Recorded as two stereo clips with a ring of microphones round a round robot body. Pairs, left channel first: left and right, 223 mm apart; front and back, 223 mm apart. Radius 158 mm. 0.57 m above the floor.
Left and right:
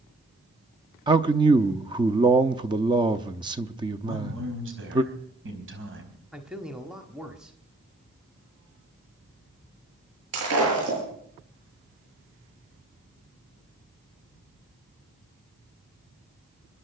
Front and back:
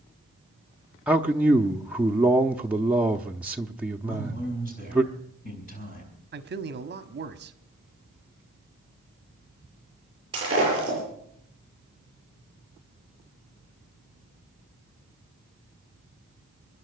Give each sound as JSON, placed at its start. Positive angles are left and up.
{"t": 1.1, "sound": "a man speaking", "azimuth_deg": -105, "distance_m": 0.6}
{"t": 4.0, "sound": "a man speaking", "azimuth_deg": -65, "distance_m": 4.5}
{"t": 6.3, "sound": "a man speaking", "azimuth_deg": -175, "distance_m": 1.0}
{"t": 10.3, "sound": "breaking glass", "azimuth_deg": -105, "distance_m": 7.0}